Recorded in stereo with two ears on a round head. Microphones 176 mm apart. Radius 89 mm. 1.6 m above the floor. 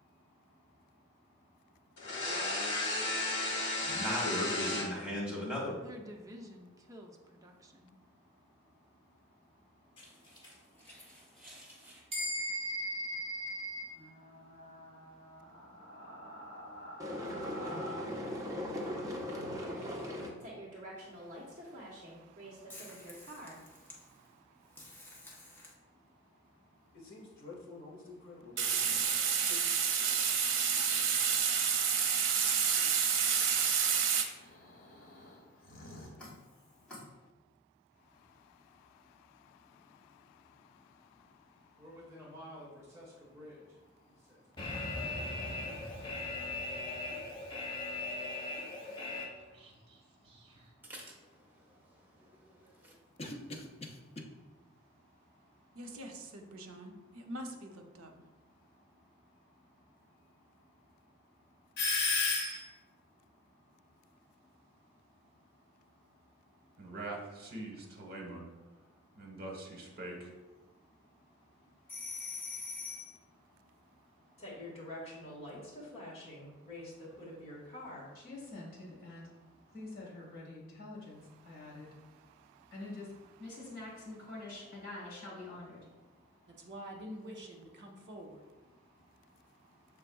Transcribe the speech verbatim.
Matter is in the hands of another. Their division kills production. Set your directional lights to flashing. Raise the hood of your car. It seems dreadful and almost incredible. We're within a mile of Reseska Bridge. Yes, yes, said Brajan. It must be looked up. And wrath seized Telema, and thus he spake. Set your directional lights to flashing. Raise the hood of your car. She assented, and please at her ready intelligence, I added. And it is Missus Maxim Cornish and I shall be honored. That's why I didn't wish it to come forward.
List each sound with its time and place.
2.0 s a blender: 65° left (ahead or behind), 1.8 m
3.8 s a man speaking: 5° right (ahead or behind), 1.6 m
5.8 s a woman speaking: 15° right (ahead or behind), 0.5 m
10.0 s footsteps: 30° left (ahead or behind), 1.8 m; by 12.0 s 15° right (ahead or behind), 1.6 m
12.1 s a bell: 30° right (ahead or behind), 1.4 m
13.9 s frying: 50° left (ahead or behind), 2 m
17.0 s boiling: 20° right (ahead or behind), 0.7 m
20.4 s a woman speaking: 40° right (ahead or behind), 0.8 m
22.7 s frying: 10° left (ahead or behind), 0.8 m
26.9 s a man speaking: 70° left (ahead or behind), 1.9 m
28.6 s frying: 65° right (ahead or behind), 0.5 m
34.3 s snoring: 50° left (ahead or behind), 1.2 m
36.2 s dripping: 5° left (ahead or behind), 2.0 m
41.8 s a man speaking: 15° right (ahead or behind), 1.2 m
44.6 s an alarm: 25° left (ahead or behind), 1.1 m
49.4 s whispering: 35° right (ahead or behind), 1.6 m
50.8 s dishes clattering: 10° right (ahead or behind), 0.6 m
53.2 s a cough: 30° left (ahead or behind), 0.7 m
55.8 s a woman speaking: 80° right, 0.6 m
61.8 s a doorbell: 60° left (ahead or behind), 0.9 m
66.8 s a man speaking: 55° right (ahead or behind), 1.1 m
71.9 s a doorbell: 10° left (ahead or behind), 0.5 m
74.4 s a woman speaking: 30° left (ahead or behind), 1.8 m
78.2 s a woman speaking: 50° left (ahead or behind), 1.8 m
83.4 s a woman speaking: 50° left (ahead or behind), 1.9 m
86.5 s a woman speaking: 60° right (ahead or behind), 1.0 m